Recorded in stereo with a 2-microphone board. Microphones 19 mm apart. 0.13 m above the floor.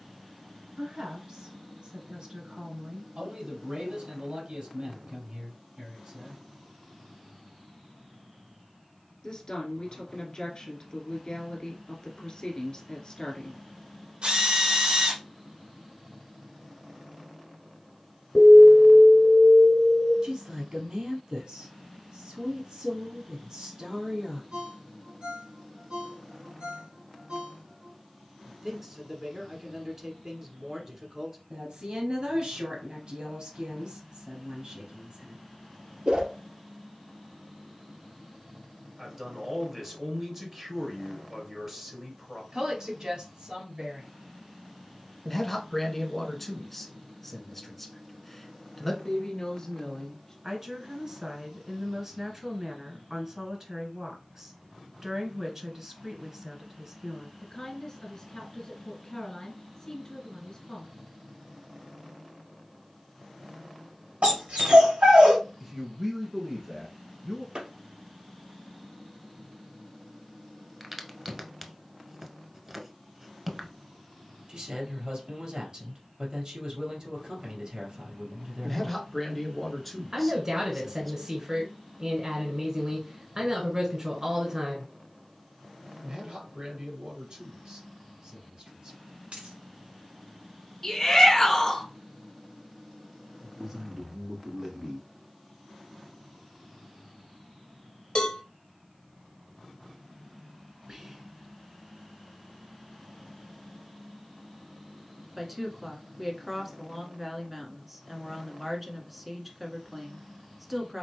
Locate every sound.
0.8 s a woman speaking: 40° right (ahead or behind), 1.7 m
3.1 s a man speaking: 55° right (ahead or behind), 3.5 m
9.2 s a woman speaking: 45° left (ahead or behind), 1.7 m
14.2 s a drill: 65° right (ahead or behind), 3 m
18.4 s an alarm: 30° left (ahead or behind), 2 m
20.2 s a woman speaking: 45° right (ahead or behind), 2.5 m
24.5 s a ringtone: 70° right (ahead or behind), 3 m
28.4 s a man speaking: 20° right (ahead or behind), 1.3 m
31.5 s a woman speaking: 45° right (ahead or behind), 2.5 m
36.0 s a whoosh: 55° right (ahead or behind), 2.5 m
39.0 s a man speaking: 20° right (ahead or behind), 1.7 m
42.5 s a woman speaking: 40° right (ahead or behind), 2.5 m
45.2 s a man speaking: 10° left (ahead or behind), 1.1 m
49.0 s a woman speaking: 25° left (ahead or behind), 1.7 m
50.4 s a woman speaking: 20° right (ahead or behind), 1.3 m
57.4 s a woman speaking: 30° left (ahead or behind), 1.8 m
64.2 s a dog barking: 80° right, 3 m
65.6 s a man speaking: 15° right (ahead or behind), 1.6 m
67.5 s a clap: 50° right (ahead or behind), 3 m
70.8 s a crack: 10° right (ahead or behind), 0.8 m
74.5 s a man speaking: 45° right (ahead or behind), 2 m
78.6 s a man speaking: centre (ahead or behind), 1.3 m
80.1 s a man speaking: 25° right (ahead or behind), 1.2 m
86.0 s a man speaking: 40° right (ahead or behind), 2.5 m
89.3 s a dropped coin: 85° right, 3 m
90.8 s a shout: 20° left (ahead or behind), 1.8 m
93.4 s a man speaking: 20° right (ahead or behind), 1.3 m
98.2 s a cowbell: 50° left (ahead or behind), 1.6 m
100.9 s whispering: 30° right (ahead or behind), 1.2 m
105.4 s a woman speaking: 5° right (ahead or behind), 1.2 m